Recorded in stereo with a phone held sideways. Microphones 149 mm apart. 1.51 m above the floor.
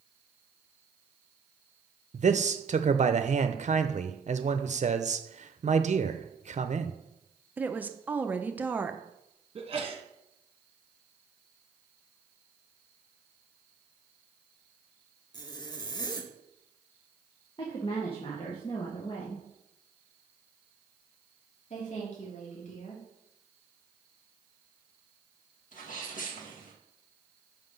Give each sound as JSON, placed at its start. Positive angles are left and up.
{"t": 2.1, "sound": "a man speaking", "side_deg": -50, "distance_m": 0.7}
{"t": 7.6, "sound": "a woman speaking", "side_deg": -10, "distance_m": 0.7}
{"t": 9.6, "sound": "a sneeze", "side_deg": -40, "distance_m": 1.3}
{"t": 15.3, "sound": "a zipper", "side_deg": 25, "distance_m": 0.9}
{"t": 17.6, "sound": "a woman speaking", "side_deg": 35, "distance_m": 1.3}
{"t": 21.7, "sound": "a woman speaking", "side_deg": 50, "distance_m": 2.5}
{"t": 25.7, "sound": "a sneeze", "side_deg": 60, "distance_m": 1.8}